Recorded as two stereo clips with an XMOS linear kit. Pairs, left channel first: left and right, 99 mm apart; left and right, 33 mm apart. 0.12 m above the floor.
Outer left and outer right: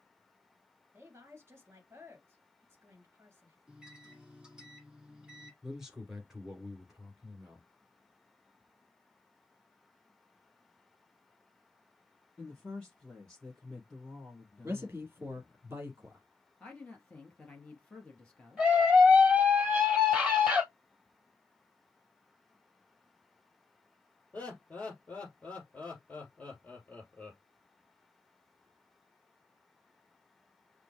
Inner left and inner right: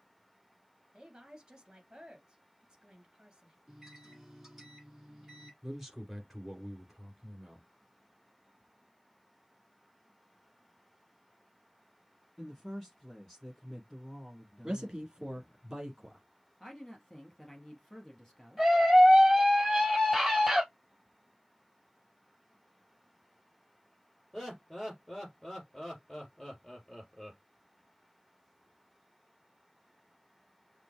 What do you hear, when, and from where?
0.9 s a woman speaking: 25° right (ahead or behind), 1.8 m
3.7 s a microwave: 10° right (ahead or behind), 1.5 m
5.6 s a man speaking: 5° right (ahead or behind), 2.5 m
12.4 s a woman speaking: 5° left (ahead or behind), 3 m
14.6 s a man speaking: 25° right (ahead or behind), 2.5 m
16.6 s a man speaking: 10° left (ahead or behind), 2 m
18.6 s a scream: 5° right (ahead or behind), 3.5 m
24.3 s laughter: 15° left (ahead or behind), 3.5 m